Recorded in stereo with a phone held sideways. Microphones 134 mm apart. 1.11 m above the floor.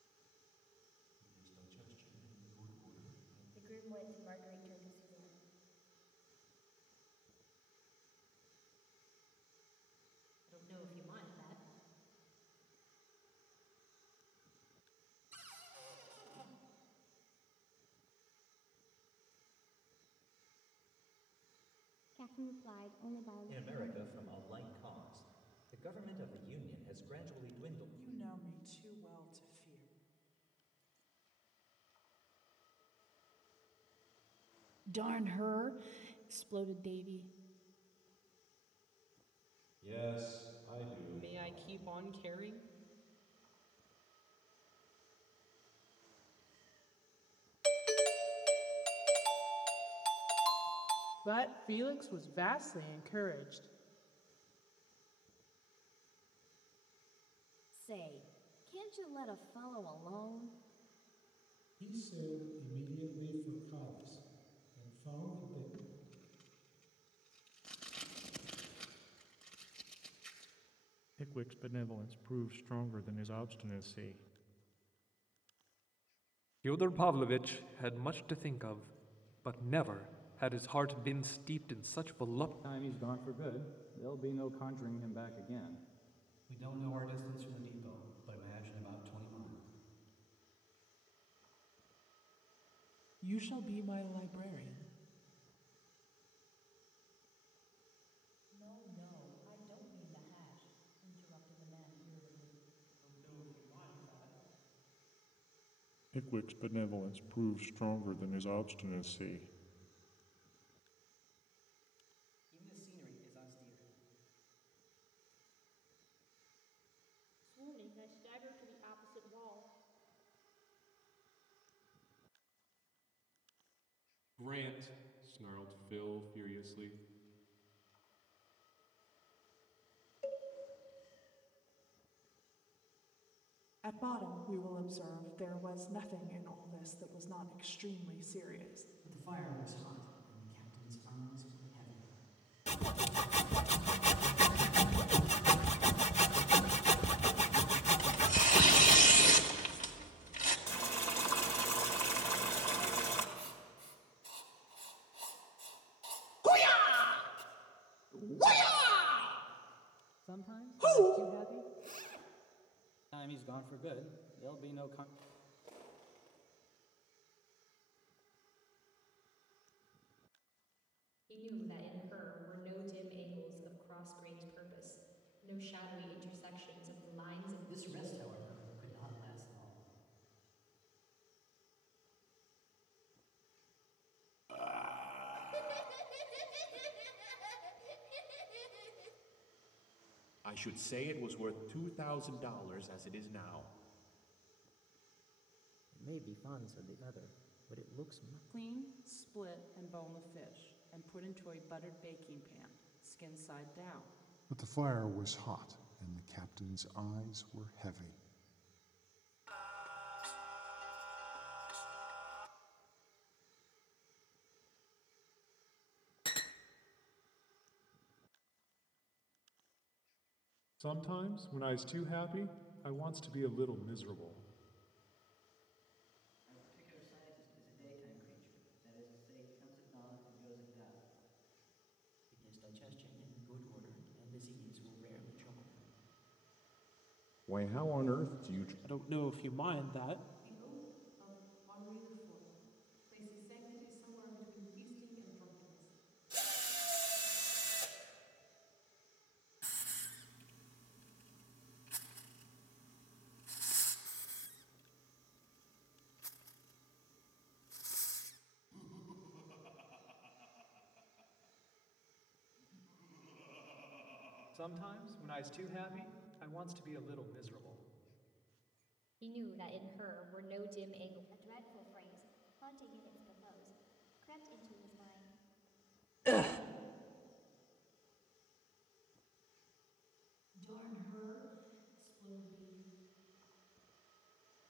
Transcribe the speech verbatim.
The groom went and Marguerite turned to Suzanne. I don't know if you mind that. Catherine replied only by a In America, from a light cause, the government of the Union has gradually dwindled. You know me too well to fear. Darn her! Exploded Davy. Yes, I do. May I keep on caring? But Felix was vastly encouraged. Say, can't you let a fellow alone? He sailed immediately for Cadiz and found the bit. Pickwick's benevolence proved stronger than his obstinacy. Fyodor Pavlovich had much to think of, but never had his heart been steeped in such voluptuous. Time he's gone for good, there'll be no conjuring him back again. We don't know our distance from the depot, but imagine about twenty miles. You shall be my librarian. No, no, I don't mean the hash, interrupted the man irritably. I don't know if you mind that. Pickwick's benevolence proved stronger than his obstinacy. Even the scenery is austere. Swooning, I staggered to the opposite wall. Grant, snarled Phil furiously. At bottom, we will observe there was nothing in all this that was not extremely serious. But the fire was hot, and the captain's arms were heavy. Sometimes he's too happy. Time he's gone for good, there'll be no con- He knew that in her were no dim angles of cross-grained purpose, no shadowy intersections of the lines of this rest, however, could not last long. I should say it was worth two thousand dollars as it is now. It may be fun, said the other, but it looks clean, split, and bone the fish, and put into a buttered baking pan, skin side down. But the fire was hot, and the captain's eyes were heavy. Sometimes, when I was too happy, I wants to be a little miserable. My particular scientist is a daytime creature. That is to say, he comes at dawn and goes at dusk. His digestion in good order and disease will rarely trouble him. Why, how on earth do you... I don't know if you mind that. The oath of Henri the Fourth places sanctity somewhere between feasting and drunkenness. Sometimes, when I was too happy, I wants to be a little miserable. He knew that in her were no dim angles. A dreadful phrase, haunting in its compose, crept into his mind. Darn her, exploded.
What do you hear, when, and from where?
1.2 s a man speaking: 30° right (ahead or behind), 5.5 m
3.5 s a woman speaking: 10° right (ahead or behind), 4.5 m
10.5 s a woman speaking: 5° left (ahead or behind), 5.5 m
15.3 s a cupboard door: 15° right (ahead or behind), 3 m
22.1 s a woman speaking: 45° left (ahead or behind), 0.8 m
23.5 s a man speaking: 35° right (ahead or behind), 4 m
27.9 s a woman speaking: 5° left (ahead or behind), 3 m
34.9 s a woman speaking: 65° right (ahead or behind), 0.6 m
39.8 s a man speaking: 40° right (ahead or behind), 3 m
41.1 s a woman speaking: 50° right (ahead or behind), 1.3 m
47.6 s a doorbell: 5° left (ahead or behind), 0.9 m
51.2 s a woman speaking: 25° left (ahead or behind), 0.6 m
57.7 s a woman speaking: 35° left (ahead or behind), 1.0 m
61.8 s a man speaking: 50° right (ahead or behind), 5.5 m
65.7 s tape being pulled: 5° left (ahead or behind), 2.5 m
71.2 s a man speaking: 10° left (ahead or behind), 0.5 m
76.6 s a man speaking: 15° left (ahead or behind), 0.6 m
82.6 s a man speaking: 30° left (ahead or behind), 0.8 m
86.5 s a man speaking: 45° right (ahead or behind), 4.5 m
93.2 s a woman speaking: 65° left (ahead or behind), 1.0 m
98.5 s a woman speaking: 40° right (ahead or behind), 5.5 m
103.0 s a woman speaking: 20° left (ahead or behind), 6 m
106.1 s a man speaking: 55° left (ahead or behind), 0.5 m
112.5 s a man speaking: 10° left (ahead or behind), 6 m
117.5 s a woman speaking: 55° right (ahead or behind), 1.0 m
124.4 s a man speaking: 60° right (ahead or behind), 2 m
130.2 s a cowbell: 60° left (ahead or behind), 1.8 m
133.8 s a woman speaking: 10° left (ahead or behind), 2 m
139.0 s a man speaking: 25° right (ahead or behind), 8.5 m
142.7 s sawing: 60° left (ahead or behind), 0.8 m
148.0 s tearing paper: 70° left (ahead or behind), 1.5 m
150.7 s boiling: 20° left (ahead or behind), 1.9 m
153.3 s writing: 45° right (ahead or behind), 3 m
156.4 s a shout: 30° left (ahead or behind), 1.3 m
160.2 s a man speaking: 25° left (ahead or behind), 0.5 m
161.8 s a zipper: 75° right (ahead or behind), 1.4 m
163.1 s a man speaking: 45° left (ahead or behind), 0.9 m
165.2 s footsteps: 35° right (ahead or behind), 8.5 m; by 166.4 s 30° right (ahead or behind), 9 m
171.3 s a woman speaking: 30° left (ahead or behind), 5.5 m
177.7 s a man speaking: 20° right (ahead or behind), 8.5 m
184.5 s laughter: 60° left (ahead or behind), 1.2 m
190.4 s a man speaking: 70° left (ahead or behind), 1.1 m
195.9 s a man speaking: 30° right (ahead or behind), 0.8 m
198.5 s a woman speaking: 20° left (ahead or behind), 1.4 m
204.5 s a man speaking: 25° right (ahead or behind), 0.5 m
209.5 s singing: 10° right (ahead or behind), 0.8 m
216.2 s a clink: 40° left (ahead or behind), 0.5 m
220.8 s a man speaking: 35° left (ahead or behind), 0.9 m
226.5 s a man speaking: centre (ahead or behind), 9 m
232.3 s a man speaking: 10° right (ahead or behind), 4.5 m
237.5 s a man speaking: 20° left (ahead or behind), 0.6 m
238.8 s a woman speaking: 45° left (ahead or behind), 0.7 m
240.4 s a woman speaking: 25° right (ahead or behind), 8 m
246.3 s a drill: 35° right (ahead or behind), 2 m
249.6 s a hiss: 20° left (ahead or behind), 2 m
254.1 s a hiss: 25° left (ahead or behind), 0.6 m
258.7 s laughter: 5° left (ahead or behind), 6.5 m
264.5 s a man speaking: 10° right (ahead or behind), 2.5 m
269.2 s a woman speaking: 50° right (ahead or behind), 1.8 m
271.3 s a woman speaking: 25° left (ahead or behind), 3 m
276.2 s a gasp: 15° left (ahead or behind), 0.9 m
280.5 s a woman speaking: 40° right (ahead or behind), 9 m